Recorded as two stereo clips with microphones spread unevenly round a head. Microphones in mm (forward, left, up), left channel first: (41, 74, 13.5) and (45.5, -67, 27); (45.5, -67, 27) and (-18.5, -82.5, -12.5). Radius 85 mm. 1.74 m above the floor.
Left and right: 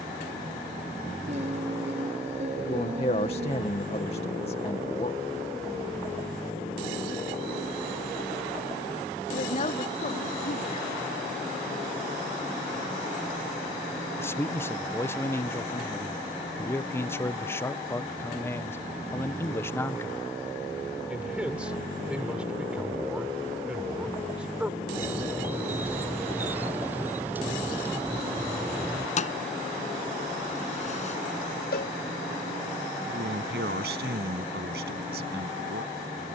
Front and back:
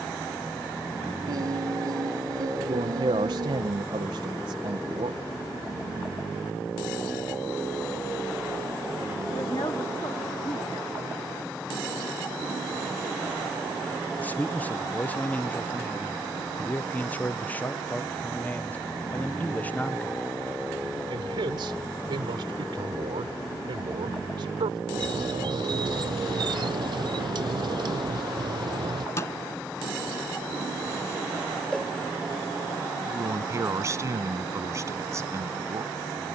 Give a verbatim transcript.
People in here are standing in other states and or. The sweetness of the voice of an angel from heaven. The Europeans heard the sharp bark of a man from an English nine. And hence they must become more and more superfluous. People in here are standing in other states and or.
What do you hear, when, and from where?
1.3 s singing: 140° right
2.6 s a man speaking: 150° left
9.3 s a woman speaking: 50° left
14.2 s a man speaking: 20° left
21.1 s a man speaking: 170° right
24.9 s a squeak: 165° right
29.2 s a thud: 60° left
31.7 s a cowbell: 85° left
33.0 s a man speaking: 120° right